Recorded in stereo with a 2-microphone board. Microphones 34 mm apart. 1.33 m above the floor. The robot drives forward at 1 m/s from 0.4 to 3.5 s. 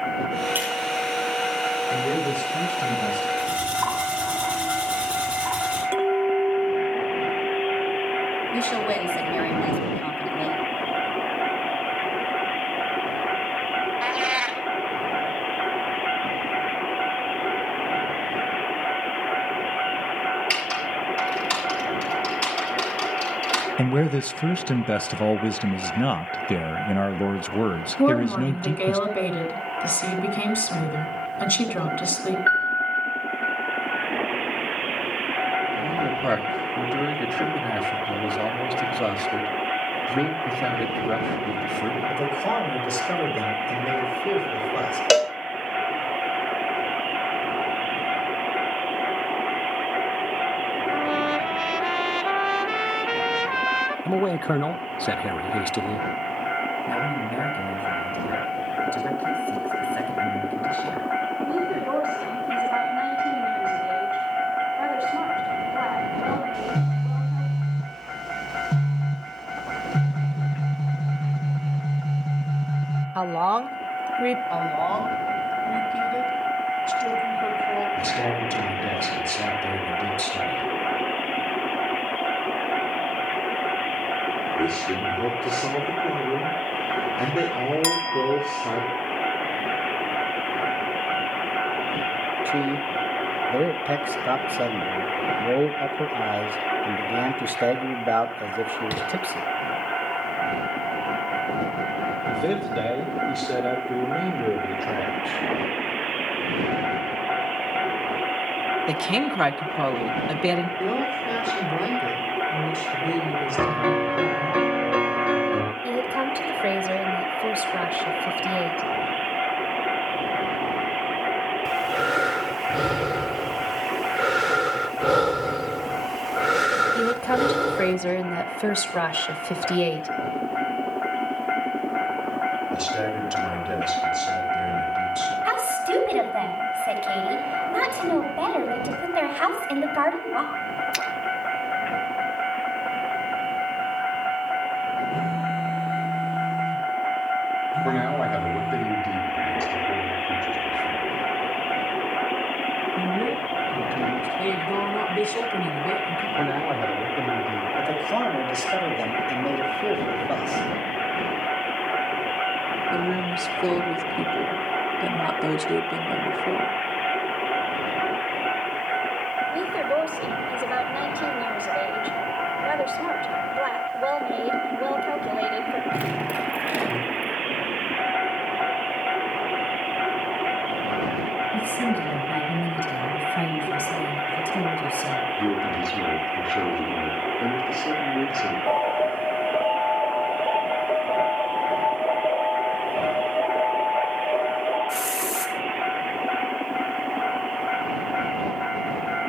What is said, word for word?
You shall win, said Mary Nesbitt confidently. And where this first and best of all wisdom is not, there, in our Lord's words, Toward there is morning, no deepest... The gale abated, the sea became smoother, and she dropped asleep. Park, who during a trip in Africa was almost exhausted, dreamed without interruption of the fruit. The coroner discovered them and made a fearful fuss. I'm away, Colonel, said Harry hastily. Now an American influence here, directly seeks the Second Amendment to share. Luther Dorsey is about nineteen years of age, rather smart. How long? Re- How long? Repeated, stroking her coat. I staggered to my desk and sat there in deep study. This didn't help to solve the problem, and they all go silent. T. There Peck stopped suddenly, rolled up her eyes, and began to stagger about as if she was tipsy. The fifth day, he set out the remainder of the traps. The king, cried Caproli, abandoning the old-fashioned blanket in which the baby was down. He had come to the Fraser in that first rush of fifty-eight. He had come to the Fraser in that first rush of fifty-eight. I staggered to my desk and sat there in the deep study. How stupid of them, said Katie, not to know better than to put their house in the garden walk. For now, I have a look that indeed against the whole creatures before. They've gone up this opening a bit. For now, I have a look that indeed. But the coroner discovered them and made a fearful fuss. The room was filled with people, but not those who had been there before. Luther Dorsey is about nineteen years of age. Rather smart, black, well-made, and well-calculated for... With singular magnanimity, refrained from saying, I told you so. He opened his mouth and showed the door, and with the sudden wincing...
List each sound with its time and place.
0.6 s breaking glass: 65° right (ahead or behind), 7 m
1.9 s a man speaking: 60° left (ahead or behind), 5.5 m; by 3.3 s 50° left (ahead or behind), 6.5 m
3.4 s cutlery clinking: 25° right (ahead or behind), 9 m
5.9 s a clink: 80° right, 0.8 m
8.5 s a woman speaking: 80° left, 3 m
14.0 s a cat meowing: 35° right (ahead or behind), 0.9 m
20.5 s typing on a keyboard: 45° left (ahead or behind), 6 m
23.8 s a man speaking: 40° left (ahead or behind), 0.5 m
28.0 s a woman speaking: 75° left (ahead or behind), 3 m
32.5 s a piano: 65° left (ahead or behind), 3 m
35.8 s a man speaking: 35° left (ahead or behind), 3 m
42.1 s a man speaking: 65° left (ahead or behind), 6.5 m
45.1 s a cowbell: centre (ahead or behind), 0.6 m
50.9 s a trumpet: 15° right (ahead or behind), 1.1 m
54.0 s a man speaking: 40° left (ahead or behind), 0.5 m
56.9 s a man speaking: 85° left, 7 m
61.4 s a woman speaking: 55° right (ahead or behind), 3.5 m
66.5 s a phone buzzing: 10° left (ahead or behind), 1.3 m
73.2 s a woman speaking: 45° right (ahead or behind), 0.6 m
74.5 s a woman speaking: 45° left (ahead or behind), 6.5 m
78.0 s a man speaking: 65° left (ahead or behind), 8 m
84.6 s a man speaking: 50° left (ahead or behind), 4 m
87.8 s a clink: 80° left, 1.8 m
92.5 s a man speaking: 65° right (ahead or behind), 1.0 m
98.9 s tapping: 50° right (ahead or behind), 6 m
102.3 s a man speaking: 15° left (ahead or behind), 2 m
108.9 s a woman speaking: 15° right (ahead or behind), 1.4 m
110.8 s a woman speaking: 65° left (ahead or behind), 4 m
113.6 s a piano: 40° right (ahead or behind), 1.4 m
115.8 s a woman speaking: 50° right (ahead or behind), 1.2 m
121.7 s breathing: centre (ahead or behind), 1.1 m
127.0 s a woman speaking: 85° left, 1.7 m
132.7 s a man speaking: 15° right (ahead or behind), 5.5 m
135.4 s a woman speaking: 45° right (ahead or behind), 4 m
140.9 s a finger snap: 15° right (ahead or behind), 0.9 m
145.1 s a phone buzzing: 20° left (ahead or behind), 2.5 m
147.8 s a man speaking: 35° left (ahead or behind), 7.5 m
153.0 s a man speaking: 60° right (ahead or behind), 6.5 m
154.4 s a woman speaking: 80° left, 4 m
156.4 s a man speaking: 20° right (ahead or behind), 3 m
157.8 s a man speaking: 30° left (ahead or behind), 6 m
162.9 s a woman speaking: centre (ahead or behind), 1.1 m
169.5 s a woman speaking: 45° right (ahead or behind), 2 m
175.9 s dripping: 50° right (ahead or behind), 8 m
181.5 s a woman speaking: 85° left, 6 m
185.4 s a man speaking: 30° left (ahead or behind), 8 m
188.7 s an alarm: 70° left (ahead or behind), 3 m
194.9 s a hiss: 5° left (ahead or behind), 2.5 m